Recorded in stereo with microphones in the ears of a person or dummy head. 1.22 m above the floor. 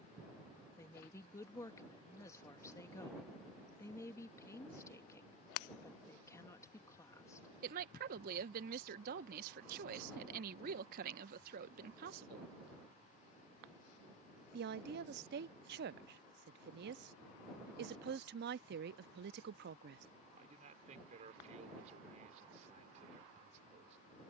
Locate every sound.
0.8 s a woman speaking: 15° left (ahead or behind)
7.6 s a woman speaking: 45° right (ahead or behind)
14.5 s a woman speaking: 50° right (ahead or behind)
20.3 s a man speaking: 40° right (ahead or behind)